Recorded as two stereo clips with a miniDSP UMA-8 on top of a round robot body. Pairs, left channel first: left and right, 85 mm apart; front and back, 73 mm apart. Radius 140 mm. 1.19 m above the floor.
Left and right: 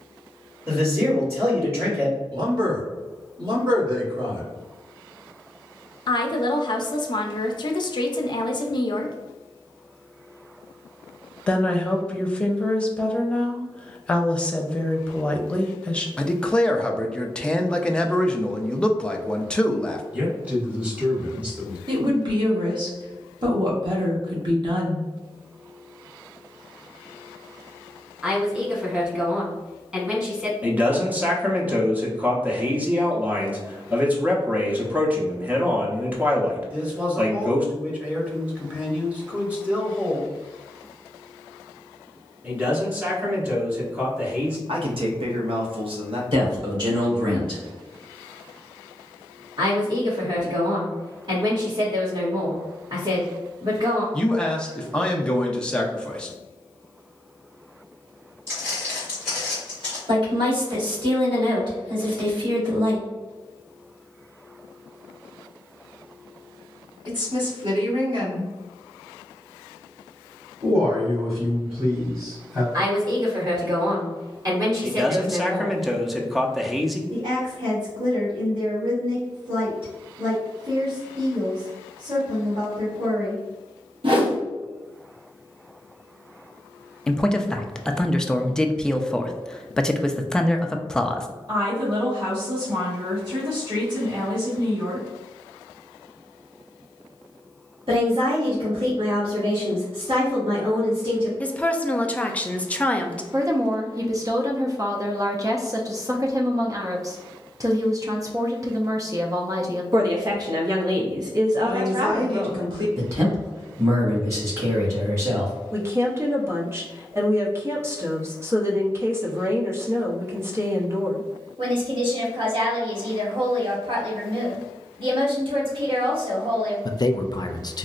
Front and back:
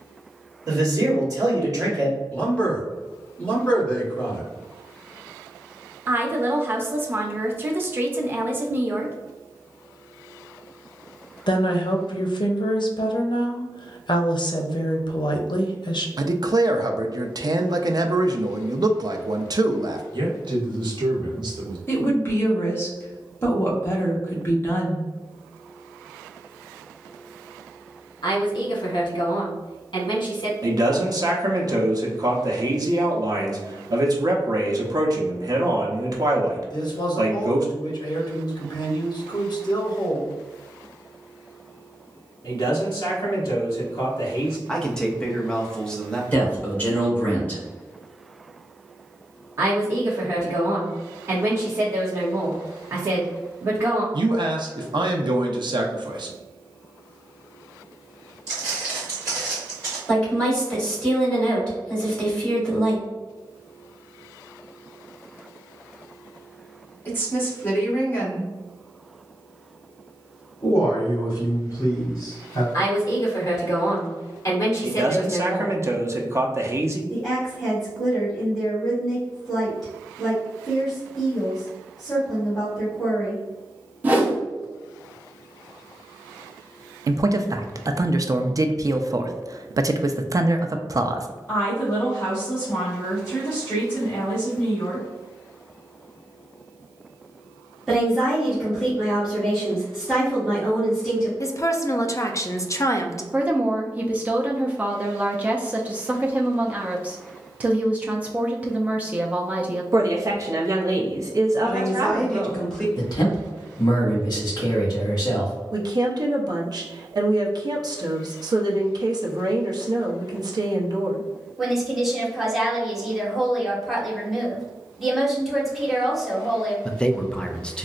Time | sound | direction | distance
0.7 | a man speaking | 150° right | 1.2 m
2.3 | a man speaking | 70° right | 1.3 m
6.1 | a woman speaking | 120° left | 0.6 m
11.5 | a woman speaking | 15° left | 0.5 m
16.2 | a man speaking | 165° left | 0.5 m
20.1 | a man speaking | 165° right | 1.1 m
21.9 | a woman speaking | 60° right | 1.2 m
28.2 | a woman speaking | 15° right | 1.1 m
30.6 | a man speaking | 160° right | 1.0 m
36.7 | a man speaking | 15° right | 0.8 m
42.4 | a man speaking | 25° right | 1.7 m
44.7 | a man speaking | 80° right | 0.8 m
46.3 | a man speaking | 65° right | 2.0 m
49.6 | a woman speaking | 125° right | 0.8 m
54.1 | a man speaking | 170° left | 0.6 m
58.5 | footsteps | 150° right | 1.6 m
60.1 | a woman speaking | 70° right | 2.0 m
67.0 | a woman speaking | 60° right | 1.5 m
70.6 | a man speaking | 35° right | 1.6 m
72.7 | a woman speaking | 45° right | 1.6 m
74.8 | a man speaking | straight behind | 0.7 m
77.1 | a woman speaking | 80° right | 1.7 m
84.0 | a whoosh | 110° right | 0.8 m
87.1 | a man speaking | 170° left | 0.5 m
91.5 | a woman speaking | 50° right | 1.3 m
97.9 | a woman speaking | 85° right | 1.2 m
101.4 | a woman speaking | 20° left | 0.5 m
103.3 | a woman speaking | 115° right | 0.6 m
109.9 | a woman speaking | 135° right | 0.7 m
111.7 | a woman speaking | 75° right | 1.7 m
113.0 | a man speaking | 30° right | 1.5 m
115.7 | a woman speaking | 150° right | 0.8 m
121.6 | a woman speaking | 90° right | 1.4 m
126.8 | a man speaking | 75° left | 0.5 m